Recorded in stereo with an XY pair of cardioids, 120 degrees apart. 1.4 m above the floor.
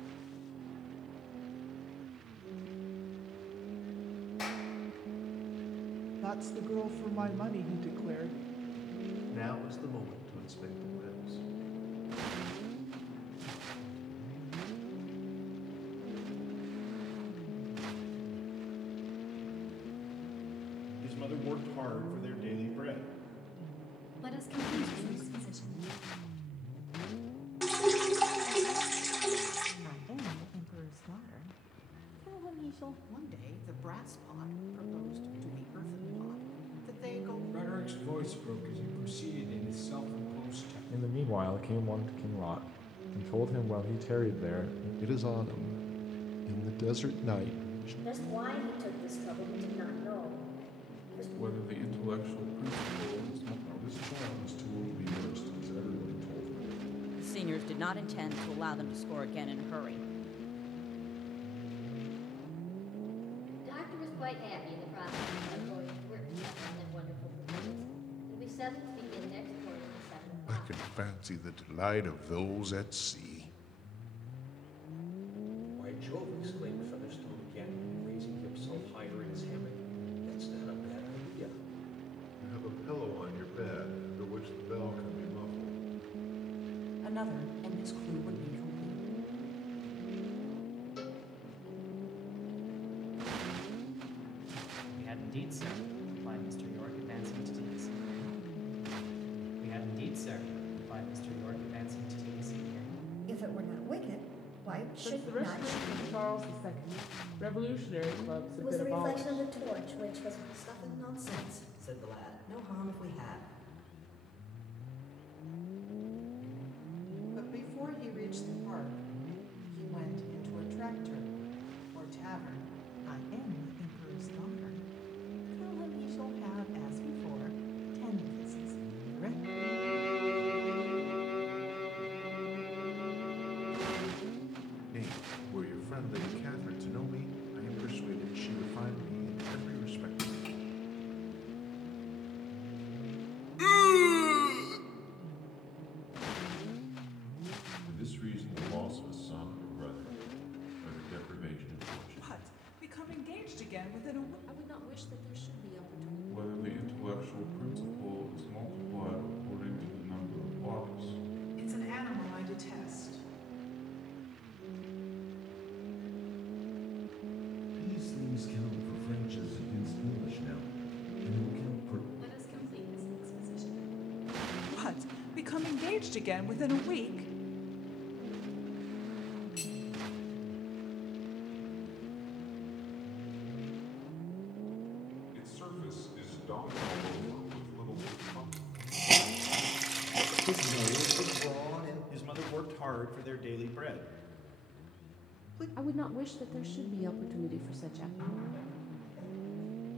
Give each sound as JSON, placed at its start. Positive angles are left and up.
{"t": 4.4, "sound": "a clap", "azimuth_deg": 45, "distance_m": 4.5}
{"t": 6.2, "sound": "a woman speaking", "azimuth_deg": -35, "distance_m": 0.6}
{"t": 9.3, "sound": "a man speaking", "azimuth_deg": 50, "distance_m": 2.5}
{"t": 21.0, "sound": "a man speaking", "azimuth_deg": 60, "distance_m": 2.5}
{"t": 24.2, "sound": "a woman speaking", "azimuth_deg": 30, "distance_m": 2.5}
{"t": 27.6, "sound": "dripping", "azimuth_deg": 0, "distance_m": 0.7}
{"t": 29.8, "sound": "a woman speaking", "azimuth_deg": 30, "distance_m": 0.6}
{"t": 33.1, "sound": "a woman speaking", "azimuth_deg": 55, "distance_m": 1.2}
{"t": 37.5, "sound": "a man speaking", "azimuth_deg": 50, "distance_m": 2.5}
{"t": 40.9, "sound": "a man speaking", "azimuth_deg": 25, "distance_m": 0.6}
{"t": 45.0, "sound": "a man speaking", "azimuth_deg": 40, "distance_m": 0.6}
{"t": 48.0, "sound": "a woman speaking", "azimuth_deg": 65, "distance_m": 5.5}
{"t": 51.4, "sound": "a man speaking", "azimuth_deg": 45, "distance_m": 1.7}
{"t": 53.6, "sound": "a man speaking", "azimuth_deg": 55, "distance_m": 5.0}
{"t": 57.2, "sound": "a woman speaking", "azimuth_deg": 30, "distance_m": 0.5}
{"t": 63.6, "sound": "a woman speaking", "azimuth_deg": 60, "distance_m": 4.5}
{"t": 70.5, "sound": "a man speaking", "azimuth_deg": 35, "distance_m": 0.5}
{"t": 75.8, "sound": "a man speaking", "azimuth_deg": 65, "distance_m": 4.0}
{"t": 82.4, "sound": "a man speaking", "azimuth_deg": 40, "distance_m": 3.0}
{"t": 87.0, "sound": "a woman speaking", "azimuth_deg": 35, "distance_m": 2.5}
{"t": 91.0, "sound": "a cowbell", "azimuth_deg": 50, "distance_m": 1.7}
{"t": 95.0, "sound": "a man speaking", "azimuth_deg": 0, "distance_m": 1.5}
{"t": 99.6, "sound": "a man speaking", "azimuth_deg": 40, "distance_m": 3.5}
{"t": 103.3, "sound": "a woman speaking", "azimuth_deg": -45, "distance_m": 1.3}
{"t": 105.0, "sound": "a woman speaking", "azimuth_deg": 40, "distance_m": 0.8}
{"t": 108.6, "sound": "a woman speaking", "azimuth_deg": 25, "distance_m": 2.0}
{"t": 110.5, "sound": "a man speaking", "azimuth_deg": 50, "distance_m": 4.0}
{"t": 117.3, "sound": "a woman speaking", "azimuth_deg": 60, "distance_m": 3.5}
{"t": 123.1, "sound": "a woman speaking", "azimuth_deg": 35, "distance_m": 1.1}
{"t": 129.4, "sound": "a violin", "azimuth_deg": 10, "distance_m": 1.6}
{"t": 134.9, "sound": "a man speaking", "azimuth_deg": 45, "distance_m": 1.6}
{"t": 140.2, "sound": "crushing", "azimuth_deg": 50, "distance_m": 4.5}
{"t": 143.6, "sound": "a scream", "azimuth_deg": 50, "distance_m": 0.7}
{"t": 147.9, "sound": "a man speaking", "azimuth_deg": 15, "distance_m": 1.8}
{"t": 152.2, "sound": "a woman speaking", "azimuth_deg": 65, "distance_m": 1.7}
{"t": 154.5, "sound": "a woman speaking", "azimuth_deg": 25, "distance_m": 2.0}
{"t": 156.3, "sound": "a man speaking", "azimuth_deg": 40, "distance_m": 3.5}
{"t": 161.6, "sound": "a woman speaking", "azimuth_deg": 65, "distance_m": 6.0}
{"t": 167.8, "sound": "a man speaking", "azimuth_deg": 40, "distance_m": 3.0}
{"t": 172.2, "sound": "a woman speaking", "azimuth_deg": 55, "distance_m": 5.5}
{"t": 174.7, "sound": "a woman speaking", "azimuth_deg": 55, "distance_m": 0.7}
{"t": 179.6, "sound": "cutlery clinking", "azimuth_deg": 45, "distance_m": 5.0}
{"t": 185.3, "sound": "a man speaking", "azimuth_deg": 70, "distance_m": 4.5}
{"t": 188.5, "sound": "a hiss", "azimuth_deg": -20, "distance_m": 0.8}
{"t": 190.5, "sound": "a man speaking", "azimuth_deg": 60, "distance_m": 1.9}
{"t": 192.1, "sound": "a man speaking", "azimuth_deg": 45, "distance_m": 1.5}
{"t": 195.8, "sound": "a woman speaking", "azimuth_deg": 20, "distance_m": 0.5}
{"t": 198.2, "sound": "a running tap", "azimuth_deg": 55, "distance_m": 5.5}